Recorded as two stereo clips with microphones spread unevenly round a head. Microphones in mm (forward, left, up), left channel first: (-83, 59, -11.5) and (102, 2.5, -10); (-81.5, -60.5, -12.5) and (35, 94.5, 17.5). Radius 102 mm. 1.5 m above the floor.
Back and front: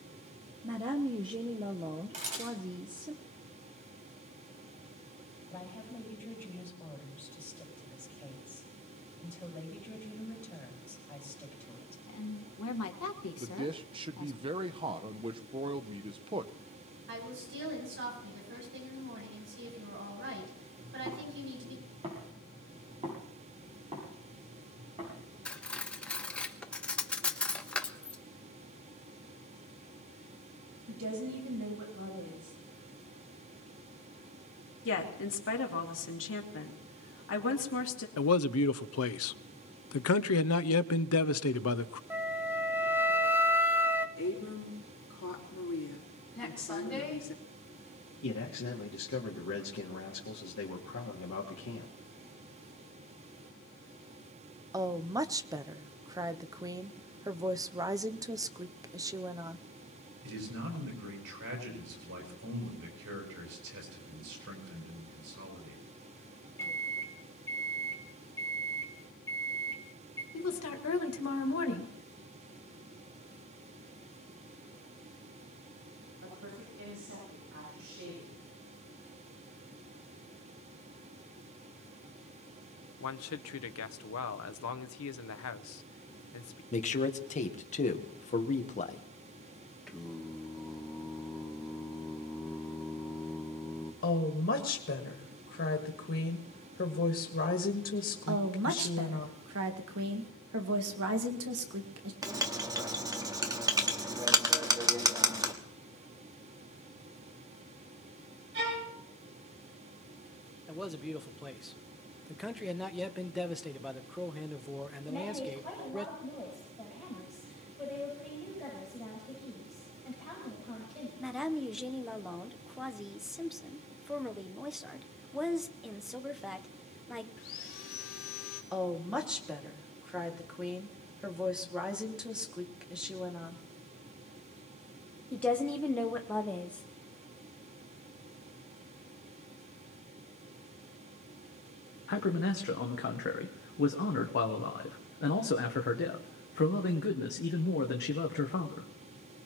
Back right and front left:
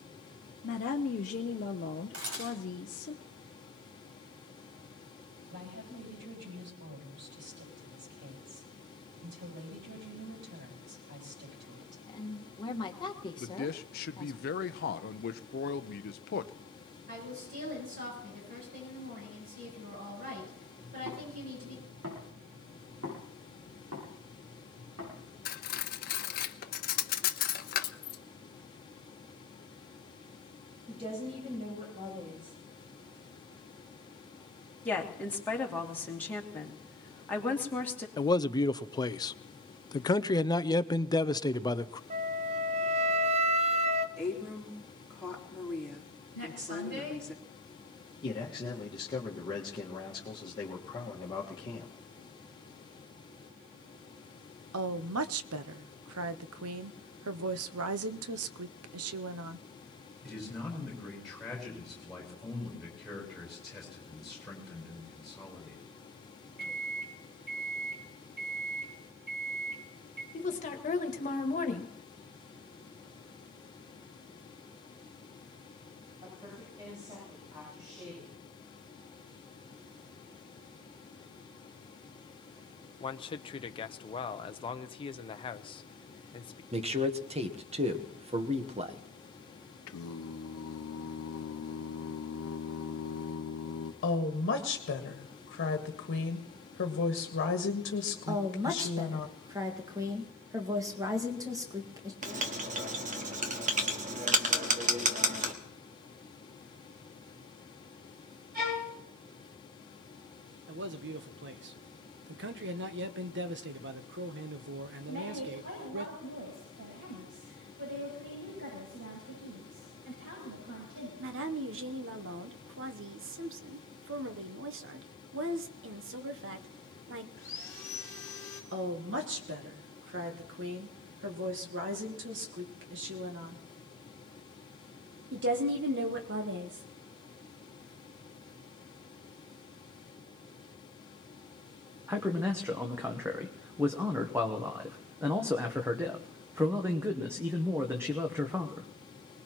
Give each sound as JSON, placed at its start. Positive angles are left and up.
{"t": 0.6, "sound": "a woman speaking", "azimuth_deg": -85, "distance_m": 0.6}
{"t": 2.1, "sound": "a camera shutter", "azimuth_deg": 35, "distance_m": 5.5}
{"t": 5.5, "sound": "a woman speaking", "azimuth_deg": 80, "distance_m": 9.5}
{"t": 12.1, "sound": "a woman speaking", "azimuth_deg": 165, "distance_m": 1.6}
{"t": 13.4, "sound": "a man speaking", "azimuth_deg": -80, "distance_m": 0.6}
{"t": 17.1, "sound": "a woman speaking", "azimuth_deg": 0, "distance_m": 9.0}
{"t": 20.8, "sound": "footsteps", "azimuth_deg": 45, "distance_m": 7.5}
{"t": 25.4, "sound": "cutlery clinking", "azimuth_deg": -115, "distance_m": 0.7}
{"t": 30.9, "sound": "a woman speaking", "azimuth_deg": -10, "distance_m": 9.0}
{"t": 34.9, "sound": "a woman speaking", "azimuth_deg": 150, "distance_m": 2.5}
{"t": 38.2, "sound": "a man speaking", "azimuth_deg": 165, "distance_m": 0.5}
{"t": 42.1, "sound": "a flute", "azimuth_deg": 55, "distance_m": 0.7}
{"t": 44.2, "sound": "a woman speaking", "azimuth_deg": 150, "distance_m": 3.5}
{"t": 46.3, "sound": "a woman speaking", "azimuth_deg": 75, "distance_m": 6.5}
{"t": 48.2, "sound": "a man speaking", "azimuth_deg": 165, "distance_m": 1.7}
{"t": 54.7, "sound": "a woman speaking", "azimuth_deg": 55, "distance_m": 0.6}
{"t": 60.2, "sound": "a man speaking", "azimuth_deg": -40, "distance_m": 5.5}
{"t": 66.6, "sound": "a microwave", "azimuth_deg": 90, "distance_m": 2.0}
{"t": 70.3, "sound": "a woman speaking", "azimuth_deg": 180, "distance_m": 2.0}
{"t": 76.2, "sound": "a woman speaking", "azimuth_deg": -20, "distance_m": 9.0}
{"t": 83.0, "sound": "a man speaking", "azimuth_deg": 170, "distance_m": 0.8}
{"t": 86.7, "sound": "a man speaking", "azimuth_deg": 110, "distance_m": 1.2}
{"t": 89.9, "sound": "singing", "azimuth_deg": -110, "distance_m": 0.7}
{"t": 94.0, "sound": "a woman speaking", "azimuth_deg": -160, "distance_m": 1.6}
{"t": 98.3, "sound": "a woman speaking", "azimuth_deg": -20, "distance_m": 1.8}
{"t": 102.2, "sound": "writing", "azimuth_deg": 45, "distance_m": 1.2}
{"t": 108.5, "sound": "a violin", "azimuth_deg": 5, "distance_m": 8.0}
{"t": 110.7, "sound": "a man speaking", "azimuth_deg": 70, "distance_m": 0.9}
{"t": 115.1, "sound": "a woman speaking", "azimuth_deg": 70, "distance_m": 8.5}
{"t": 121.2, "sound": "a woman speaking", "azimuth_deg": 70, "distance_m": 0.9}
{"t": 127.4, "sound": "sawing", "azimuth_deg": 155, "distance_m": 3.5}
{"t": 128.7, "sound": "a woman speaking", "azimuth_deg": 70, "distance_m": 2.0}
{"t": 135.3, "sound": "a woman speaking", "azimuth_deg": 80, "distance_m": 1.1}
{"t": 142.1, "sound": "a man speaking", "azimuth_deg": 130, "distance_m": 1.1}